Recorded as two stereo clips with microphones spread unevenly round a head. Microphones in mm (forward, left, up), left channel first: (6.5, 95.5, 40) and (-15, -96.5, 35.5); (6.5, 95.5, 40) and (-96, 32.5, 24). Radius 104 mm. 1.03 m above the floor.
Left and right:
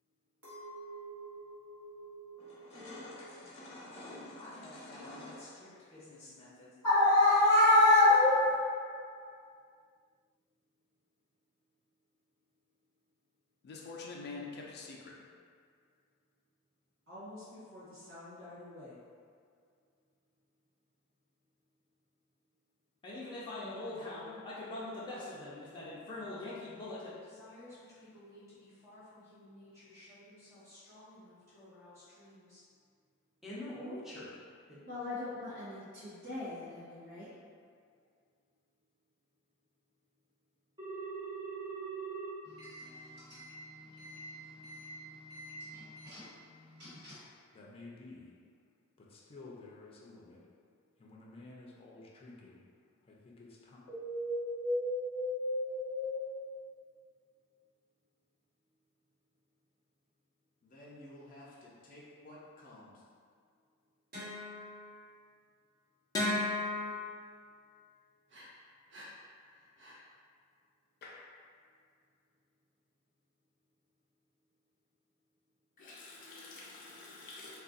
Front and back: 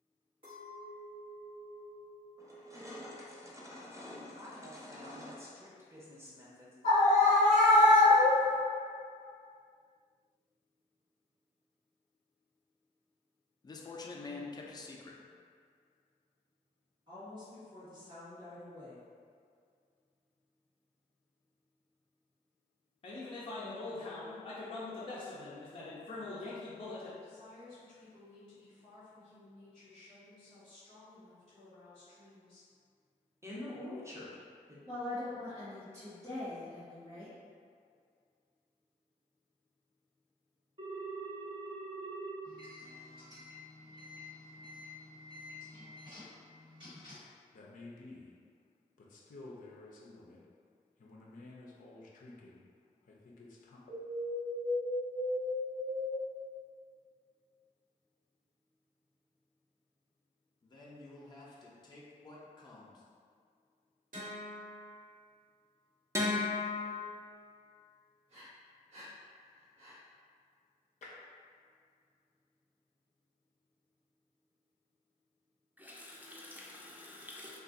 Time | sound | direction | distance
0.4 | a clink | 90° right | 1.1 m
2.4 | crushing | 145° left | 0.7 m
4.4 | a woman speaking | 150° left | 0.6 m
6.8 | a scream | 20° right | 1.4 m
13.6 | a man speaking | 90° left | 0.5 m
17.1 | a woman speaking | 90° right | 1.8 m
23.0 | a man speaking | 30° left | 0.6 m
27.2 | a woman speaking | 20° right | 1.3 m
33.4 | a woman speaking | straight behind | 0.8 m
34.9 | a woman speaking | 95° right | 0.9 m
40.8 | a ringtone | 150° right | 0.6 m
42.4 | a microwave | 90° right | 1.7 m
47.5 | a man speaking | 20° left | 0.5 m
53.9 | an alarm | 70° left | 0.8 m
60.6 | a man speaking | 80° left | 0.8 m
64.1 | a guitar | 140° right | 1.2 m
66.2 | a guitar | 145° left | 0.5 m
68.3 | breathing | 120° right | 0.6 m
71.0 | tapping | 45° left | 0.6 m
75.8 | a running tap | 130° left | 0.5 m